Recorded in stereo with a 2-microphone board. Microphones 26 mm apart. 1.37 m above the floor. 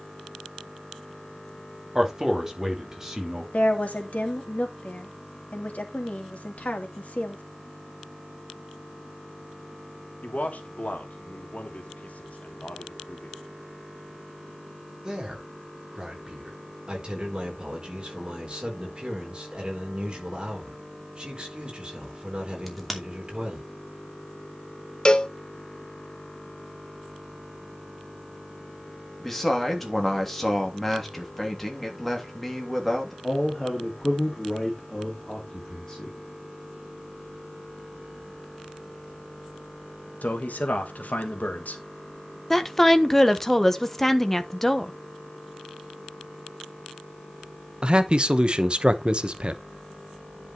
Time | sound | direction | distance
1.9 | a man speaking | 15° right (ahead or behind) | 2.5 m
3.5 | a woman speaking | 60° left (ahead or behind) | 2.5 m
10.2 | a man speaking | 65° left (ahead or behind) | 2.5 m
15.0 | a man speaking | 25° right (ahead or behind) | 4 m
16.9 | a man speaking | 30° right (ahead or behind) | 4.5 m
22.7 | a crack | centre (ahead or behind) | 2.5 m
25.1 | a cowbell | 30° left (ahead or behind) | 1.1 m
29.2 | a man speaking | 10° left (ahead or behind) | 3 m
33.2 | a man speaking | 20° left (ahead or behind) | 2.5 m
40.2 | a man speaking | 75° left (ahead or behind) | 1.9 m
42.5 | a woman speaking | 10° left (ahead or behind) | 1.0 m
47.8 | a man speaking | 40° right (ahead or behind) | 1.1 m